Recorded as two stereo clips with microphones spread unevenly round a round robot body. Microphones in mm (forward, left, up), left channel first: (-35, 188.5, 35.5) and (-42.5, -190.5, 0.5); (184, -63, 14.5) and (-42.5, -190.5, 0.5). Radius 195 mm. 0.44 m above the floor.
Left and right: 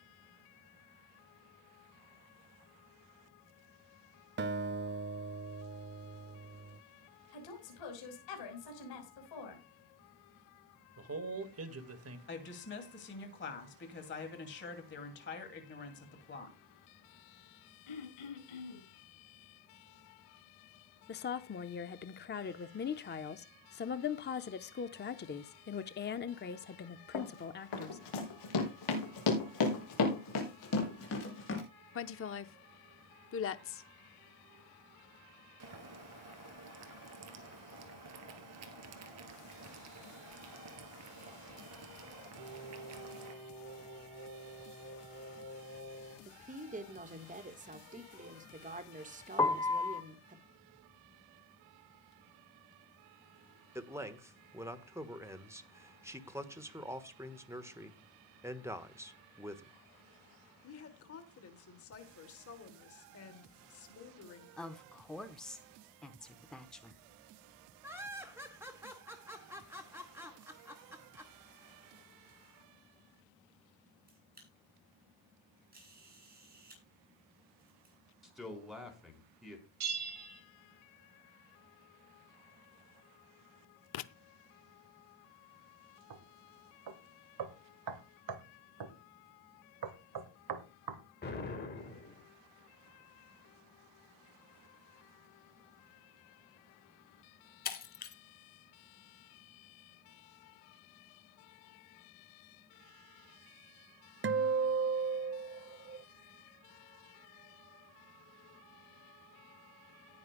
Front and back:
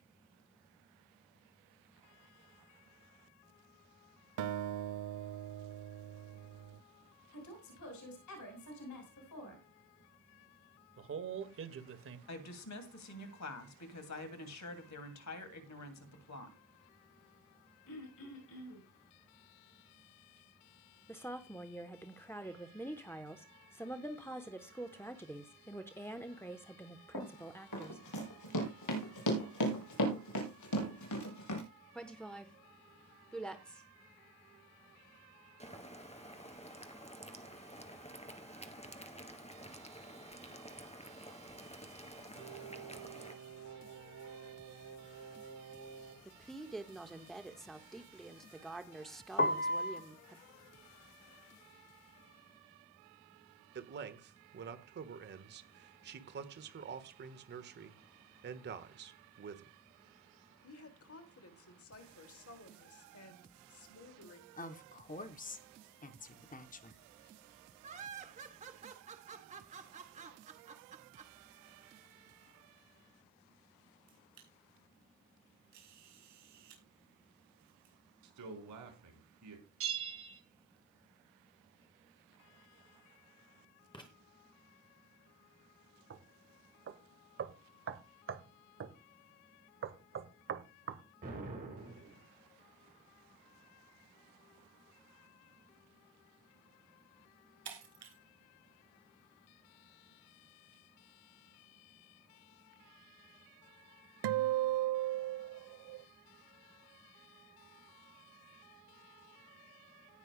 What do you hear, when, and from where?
4.4 s a guitar: 155° right, 0.6 m
7.3 s a woman speaking: 55° left, 3.5 m
11.0 s a man speaking: 130° right, 1.6 m
12.3 s a woman speaking: 25° left, 2.5 m
17.9 s throat clearing: 65° left, 5 m
21.1 s a woman speaking: 105° left, 0.8 m
27.1 s running footsteps: 65° left, 4.5 m; by 31.6 s 25° left, 5 m
31.9 s a woman speaking: 120° left, 0.8 m
35.6 s boiling: 40° right, 1.9 m
42.4 s singing: 125° right, 8.5 m
46.2 s a woman speaking: 65° right, 1.1 m
49.4 s a piano: 5° left, 0.7 m
53.8 s a man speaking: 165° right, 1.1 m
60.6 s a woman speaking: 40° left, 1.8 m
64.6 s a woman speaking: 5° right, 0.8 m
67.8 s laughter: 160° right, 1.3 m
74.1 s a camera shutter: 155° right, 6 m
78.2 s a man speaking: straight behind, 3.5 m
79.8 s a bell: 130° right, 2.5 m
83.9 s writing: 105° left, 0.7 m
86.1 s knocking: 115° right, 1.1 m
91.2 s an explosion: 150° left, 2.5 m
97.7 s breaking glass: 155° left, 1.4 m
104.2 s a guitar: 155° right, 0.5 m